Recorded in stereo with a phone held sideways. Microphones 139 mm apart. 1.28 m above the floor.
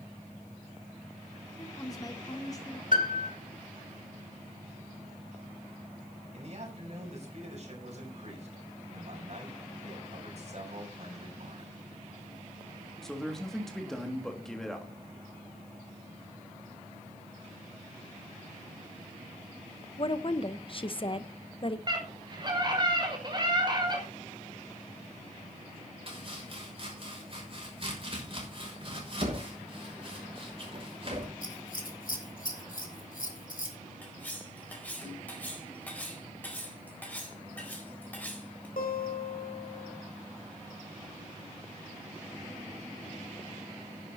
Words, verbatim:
Comes my pony sleep. In the afternoon, the speed of the ship was increased, and by night, they had covered several hundred miles. So there's nothing to be done but give it up. What a wonder, she said, letting...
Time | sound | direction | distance
1.6 | a woman speaking | 25° left (ahead or behind) | 1.6 m
2.9 | a piano | 75° left (ahead or behind) | 2.5 m
6.3 | a man speaking | 55° right (ahead or behind) | 6 m
13.0 | a man speaking | 5° left (ahead or behind) | 3 m
20.0 | a woman speaking | 40° left (ahead or behind) | 0.9 m
21.9 | a scream | 30° right (ahead or behind) | 6 m
26.1 | chopping | 45° right (ahead or behind) | 6 m
31.4 | scissors | 75° left (ahead or behind) | 2.5 m
34.0 | cutlery clinking | 10° left (ahead or behind) | 4 m
38.8 | a guitar | 80° left | 3.5 m